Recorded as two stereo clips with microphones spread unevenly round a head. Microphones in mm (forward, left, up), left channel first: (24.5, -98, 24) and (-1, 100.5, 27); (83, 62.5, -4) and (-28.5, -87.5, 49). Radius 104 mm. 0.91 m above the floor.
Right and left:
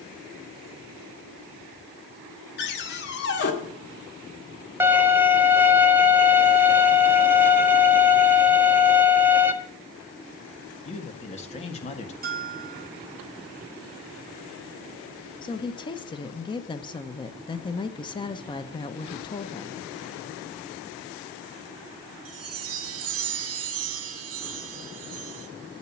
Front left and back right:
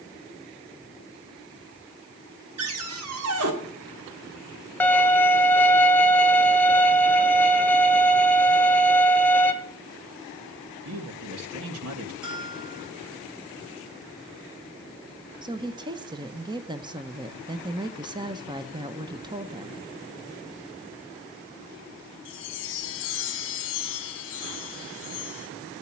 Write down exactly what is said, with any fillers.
So he tasted it and gave them some of it, that they might be satisfied about what he told them.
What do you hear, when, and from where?
2.6 s a cupboard door: 125° right, 1.9 m
4.8 s a violin: 165° left, 0.7 m
10.8 s a man speaking: 140° right, 1.8 m
12.2 s a bell: 145° left, 1.7 m
15.4 s a woman speaking: 50° right, 0.9 m
22.2 s a chime: 80° left, 1.2 m